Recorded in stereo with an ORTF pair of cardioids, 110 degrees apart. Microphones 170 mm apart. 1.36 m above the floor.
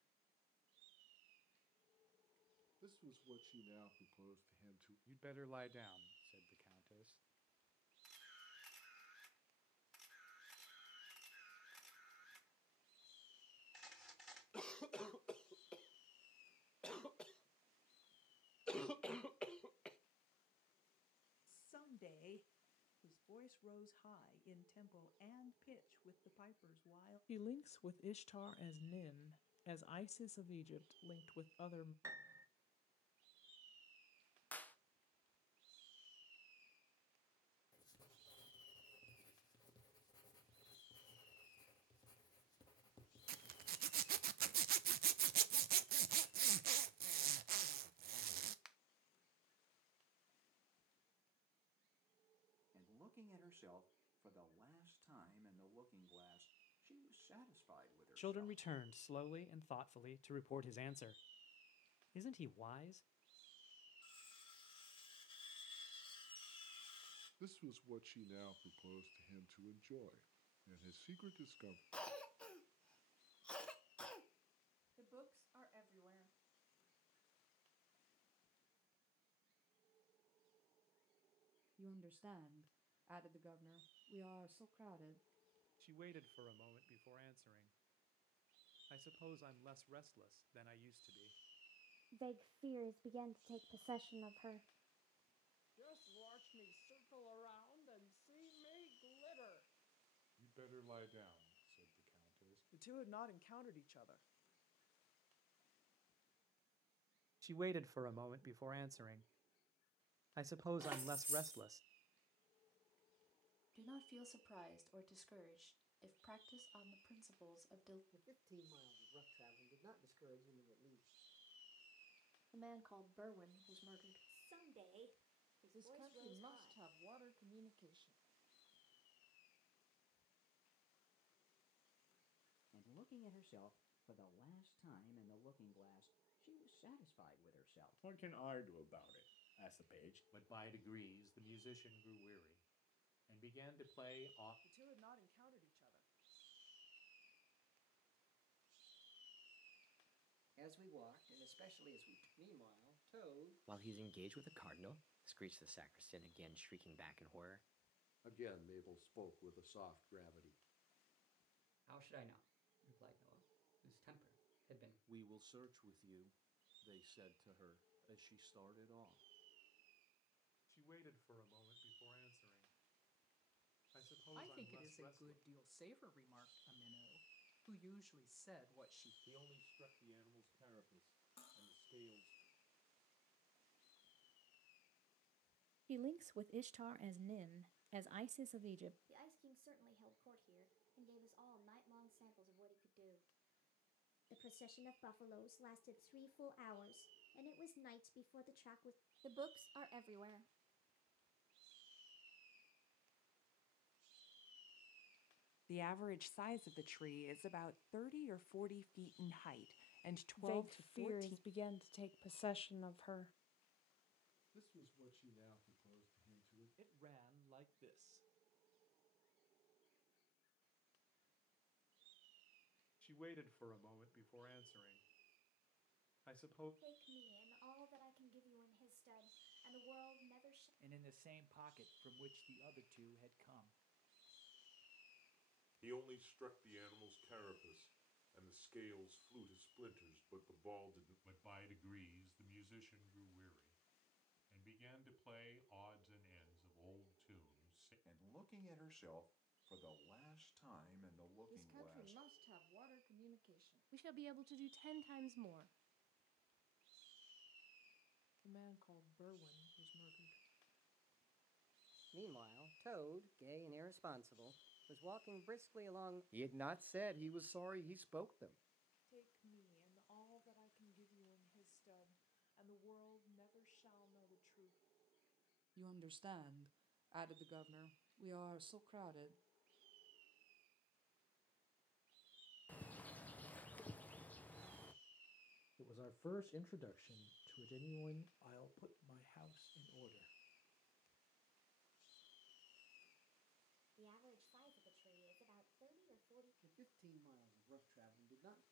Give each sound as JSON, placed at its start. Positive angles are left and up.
{"t": 2.8, "sound": "a man speaking", "azimuth_deg": -25, "distance_m": 2.0}
{"t": 5.1, "sound": "a man speaking", "azimuth_deg": -10, "distance_m": 0.6}
{"t": 8.0, "sound": "a camera shutter", "azimuth_deg": 0, "distance_m": 2.5}
{"t": 14.5, "sound": "a cough", "azimuth_deg": 5, "distance_m": 1.2}
{"t": 21.5, "sound": "a woman speaking", "azimuth_deg": 55, "distance_m": 1.1}
{"t": 27.3, "sound": "a woman speaking", "azimuth_deg": 40, "distance_m": 0.6}
{"t": 32.0, "sound": "a piano", "azimuth_deg": -15, "distance_m": 0.9}
{"t": 34.5, "sound": "a clap", "azimuth_deg": 10, "distance_m": 0.8}
{"t": 37.7, "sound": "writing", "azimuth_deg": 20, "distance_m": 1.8}
{"t": 43.3, "sound": "a zipper", "azimuth_deg": -60, "distance_m": 0.7}
{"t": 48.6, "sound": "a finger snap", "azimuth_deg": -5, "distance_m": 0.7}
{"t": 52.7, "sound": "a man speaking", "azimuth_deg": -15, "distance_m": 2.0}
{"t": 58.2, "sound": "a man speaking", "azimuth_deg": 40, "distance_m": 0.5}
{"t": 64.0, "sound": "cutlery clinking", "azimuth_deg": 30, "distance_m": 1.5}
{"t": 67.4, "sound": "a man speaking", "azimuth_deg": -65, "distance_m": 0.7}
{"t": 71.9, "sound": "a cough", "azimuth_deg": 5, "distance_m": 1.7}
{"t": 75.0, "sound": "a woman speaking", "azimuth_deg": -10, "distance_m": 2.5}
{"t": 81.8, "sound": "a woman speaking", "azimuth_deg": -10, "distance_m": 0.8}
{"t": 85.8, "sound": "a man speaking", "azimuth_deg": -60, "distance_m": 0.7}
{"t": 92.1, "sound": "a woman speaking", "azimuth_deg": -25, "distance_m": 0.6}
{"t": 95.8, "sound": "a woman speaking", "azimuth_deg": 35, "distance_m": 0.9}
{"t": 100.4, "sound": "a man speaking", "azimuth_deg": -35, "distance_m": 1.3}
{"t": 102.7, "sound": "a woman speaking", "azimuth_deg": 55, "distance_m": 0.5}
{"t": 107.4, "sound": "a man speaking", "azimuth_deg": -20, "distance_m": 0.6}
{"t": 110.8, "sound": "keys jangling", "azimuth_deg": -10, "distance_m": 2.0}
{"t": 113.8, "sound": "a woman speaking", "azimuth_deg": 0, "distance_m": 2.5}
{"t": 118.1, "sound": "a man speaking", "azimuth_deg": -20, "distance_m": 2.0}
{"t": 122.5, "sound": "a woman speaking", "azimuth_deg": -5, "distance_m": 2.0}
{"t": 124.3, "sound": "a woman speaking", "azimuth_deg": -40, "distance_m": 2.0}
{"t": 125.7, "sound": "a woman speaking", "azimuth_deg": -25, "distance_m": 1.5}
{"t": 132.7, "sound": "a man speaking", "azimuth_deg": 50, "distance_m": 0.7}
{"t": 138.0, "sound": "a man speaking", "azimuth_deg": 45, "distance_m": 1.2}
{"t": 140.3, "sound": "a man speaking", "azimuth_deg": 20, "distance_m": 1.4}
{"t": 144.6, "sound": "a woman speaking", "azimuth_deg": -65, "distance_m": 1.2}
{"t": 150.6, "sound": "a man speaking", "azimuth_deg": -65, "distance_m": 1.9}
{"t": 152.4, "sound": "a man speaking", "azimuth_deg": -70, "distance_m": 2.0}
{"t": 153.7, "sound": "a man speaking", "azimuth_deg": -5, "distance_m": 0.5}
{"t": 158.2, "sound": "a man speaking", "azimuth_deg": 50, "distance_m": 1.3}
{"t": 161.9, "sound": "a man speaking", "azimuth_deg": -60, "distance_m": 2.5}
{"t": 165.1, "sound": "a man speaking", "azimuth_deg": -25, "distance_m": 1.0}
{"t": 170.7, "sound": "a man speaking", "azimuth_deg": 15, "distance_m": 1.6}
{"t": 174.3, "sound": "a woman speaking", "azimuth_deg": 0, "distance_m": 1.7}
{"t": 179.3, "sound": "a man speaking", "azimuth_deg": -20, "distance_m": 1.5}
{"t": 181.4, "sound": "cutlery clinking", "azimuth_deg": 35, "distance_m": 1.6}
{"t": 185.9, "sound": "a woman speaking", "azimuth_deg": -45, "distance_m": 0.6}
{"t": 189.1, "sound": "a woman speaking", "azimuth_deg": -55, "distance_m": 2.0}
{"t": 194.3, "sound": "a woman speaking", "azimuth_deg": 60, "distance_m": 0.8}
{"t": 199.2, "sound": "a woman speaking", "azimuth_deg": -30, "distance_m": 1.0}
{"t": 205.7, "sound": "a woman speaking", "azimuth_deg": 55, "distance_m": 0.5}
{"t": 210.4, "sound": "a woman speaking", "azimuth_deg": 30, "distance_m": 0.6}
{"t": 214.5, "sound": "a man speaking", "azimuth_deg": 30, "distance_m": 1.6}
{"t": 216.8, "sound": "a man speaking", "azimuth_deg": -40, "distance_m": 1.4}
{"t": 223.0, "sound": "a man speaking", "azimuth_deg": 5, "distance_m": 1.7}
{"t": 226.8, "sound": "a woman speaking", "azimuth_deg": -70, "distance_m": 2.5}
{"t": 230.8, "sound": "a man speaking", "azimuth_deg": -55, "distance_m": 1.2}
{"t": 235.8, "sound": "a man speaking", "azimuth_deg": -10, "distance_m": 2.5}
{"t": 241.2, "sound": "a man speaking", "azimuth_deg": 0, "distance_m": 2.5}
{"t": 248.1, "sound": "a man speaking", "azimuth_deg": 0, "distance_m": 2.0}
{"t": 251.5, "sound": "a woman speaking", "azimuth_deg": -60, "distance_m": 1.8}
{"t": 253.9, "sound": "a woman speaking", "azimuth_deg": -65, "distance_m": 0.6}
{"t": 258.4, "sound": "a woman speaking", "azimuth_deg": 65, "distance_m": 0.9}
{"t": 262.1, "sound": "a man speaking", "azimuth_deg": -15, "distance_m": 0.6}
{"t": 266.3, "sound": "a man speaking", "azimuth_deg": -10, "distance_m": 0.6}
{"t": 269.1, "sound": "a woman speaking", "azimuth_deg": 45, "distance_m": 1.4}
{"t": 275.8, "sound": "a woman speaking", "azimuth_deg": -30, "distance_m": 0.9}
{"t": 282.7, "sound": "a bird", "azimuth_deg": 10, "distance_m": 0.7}
{"t": 285.8, "sound": "a man speaking", "azimuth_deg": 15, "distance_m": 0.8}
{"t": 288.4, "sound": "a man speaking", "azimuth_deg": 55, "distance_m": 1.1}
{"t": 294.0, "sound": "a woman speaking", "azimuth_deg": -35, "distance_m": 2.0}
{"t": 296.6, "sound": "a man speaking", "azimuth_deg": -60, "distance_m": 2.0}